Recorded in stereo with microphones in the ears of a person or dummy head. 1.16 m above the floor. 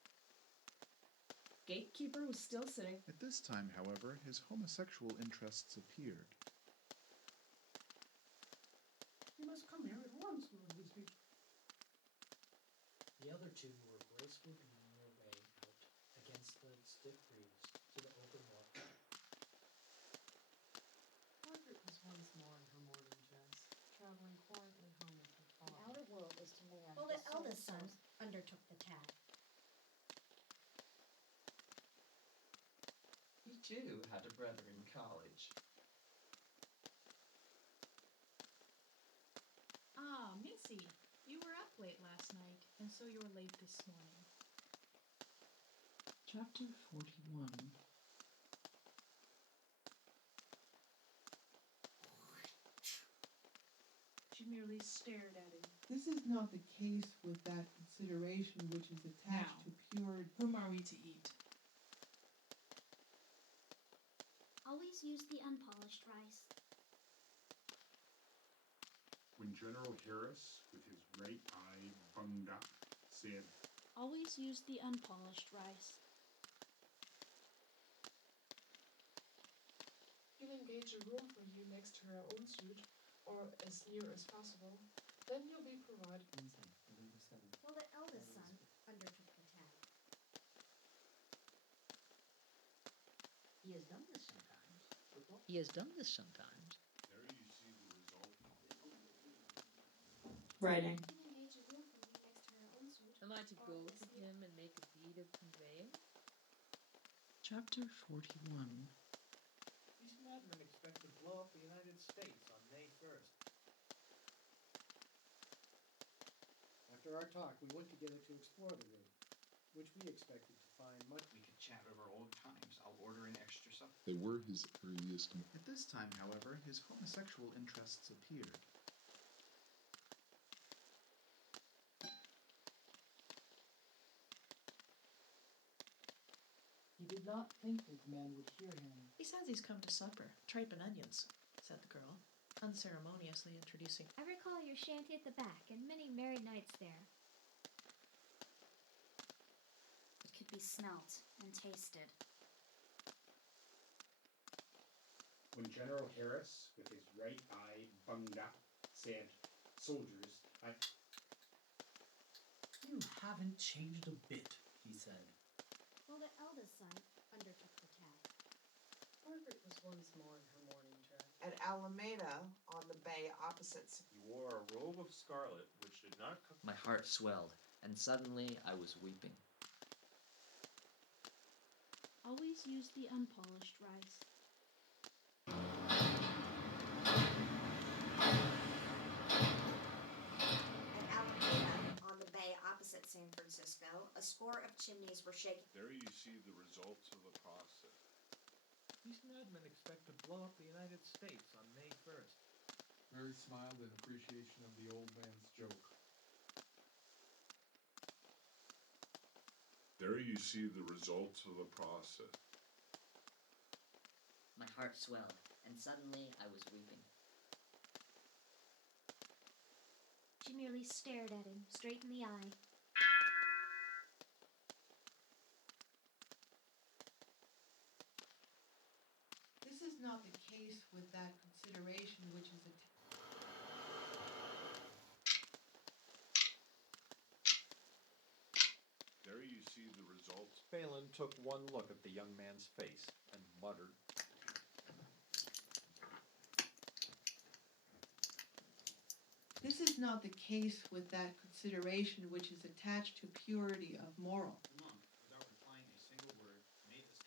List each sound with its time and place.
1.7 s a woman speaking: 5° left (ahead or behind), 1.1 m
3.1 s a man speaking: 45° right (ahead or behind), 0.6 m
9.4 s a man speaking: 20° right (ahead or behind), 3.5 m
13.2 s a man speaking: 15° left (ahead or behind), 5.5 m
18.7 s a gunshot: centre (ahead or behind), 4.5 m
21.4 s a woman speaking: 15° right (ahead or behind), 4 m
25.6 s a woman speaking: 15° left (ahead or behind), 4.5 m
27.0 s a woman speaking: 30° right (ahead or behind), 1.8 m
33.5 s a woman speaking: 15° left (ahead or behind), 4.5 m
40.0 s a woman speaking: 15° left (ahead or behind), 1.5 m
46.3 s a woman speaking: 25° left (ahead or behind), 1.1 m
52.0 s throat clearing: 5° right (ahead or behind), 3.5 m
54.3 s a woman speaking: 5° right (ahead or behind), 6 m
55.9 s a woman speaking: 20° right (ahead or behind), 3.5 m
59.3 s a woman speaking: 25° left (ahead or behind), 2 m
64.7 s a woman speaking: 75° left (ahead or behind), 1.7 m
69.4 s a man speaking: 20° right (ahead or behind), 3.5 m
74.0 s a woman speaking: 20° left (ahead or behind), 0.7 m
80.4 s a woman speaking: 15° left (ahead or behind), 6.5 m
86.3 s a man speaking: 20° left (ahead or behind), 4 m
87.6 s a woman speaking: 35° left (ahead or behind), 1.5 m
93.6 s a man speaking: 5° right (ahead or behind), 3.5 m
95.5 s a man speaking: 40° right (ahead or behind), 0.6 m
97.1 s a man speaking: 5° left (ahead or behind), 4.5 m
98.4 s writing: 25° left (ahead or behind), 4.5 m
101.1 s a woman speaking: 35° left (ahead or behind), 3 m
103.2 s a woman speaking: 40° right (ahead or behind), 0.7 m
107.4 s a woman speaking: 55° left (ahead or behind), 0.6 m
110.0 s a man speaking: 40° left (ahead or behind), 3 m
116.9 s a man speaking: 25° left (ahead or behind), 2 m
121.3 s a man speaking: 5° left (ahead or behind), 3 m
124.1 s a man speaking: 25° right (ahead or behind), 0.7 m
125.5 s a man speaking: 60° left (ahead or behind), 1.2 m
132.0 s a guitar: 20° left (ahead or behind), 3.5 m
137.0 s a woman speaking: 15° left (ahead or behind), 4 m
139.2 s a woman speaking: 70° left (ahead or behind), 1.0 m
144.2 s a woman speaking: 65° right (ahead or behind), 0.6 m
150.2 s a woman speaking: 60° left (ahead or behind), 1.1 m
155.5 s a man speaking: 40° left (ahead or behind), 1.9 m
160.8 s a crack: centre (ahead or behind), 4 m
162.8 s a man speaking: 55° right (ahead or behind), 1.4 m
166.1 s a woman speaking: 25° left (ahead or behind), 0.8 m
169.2 s a woman speaking: centre (ahead or behind), 5 m
171.4 s a woman speaking: 5° right (ahead or behind), 4 m
174.1 s a man speaking: 5° right (ahead or behind), 3.5 m
176.6 s a man speaking: 70° left (ahead or behind), 1.0 m
182.2 s a woman speaking: 55° left (ahead or behind), 0.6 m
185.5 s hammering: 35° left (ahead or behind), 1.7 m
190.9 s a woman speaking: 55° left (ahead or behind), 2.5 m
195.7 s a man speaking: 10° right (ahead or behind), 1.5 m
199.0 s a man speaking: 10° right (ahead or behind), 1.1 m
203.1 s a man speaking: 25° left (ahead or behind), 4 m
210.0 s a man speaking: 60° right (ahead or behind), 1.2 m
214.6 s a man speaking: 60° left (ahead or behind), 2 m
220.4 s a woman speaking: 5° right (ahead or behind), 1.6 m
222.9 s a bell: 70° left (ahead or behind), 2.5 m
229.6 s a woman speaking: 65° left (ahead or behind), 2.5 m
233.0 s breathing: 15° left (ahead or behind), 5.5 m
235.3 s ticking: 65° left (ahead or behind), 1.1 m
239.2 s a man speaking: 10° right (ahead or behind), 1.1 m
240.7 s a man speaking: 15° right (ahead or behind), 1.2 m
244.2 s crushing: 40° left (ahead or behind), 0.6 m
249.6 s a woman speaking: 45° left (ahead or behind), 1.6 m
254.7 s a man speaking: 65° left (ahead or behind), 2.5 m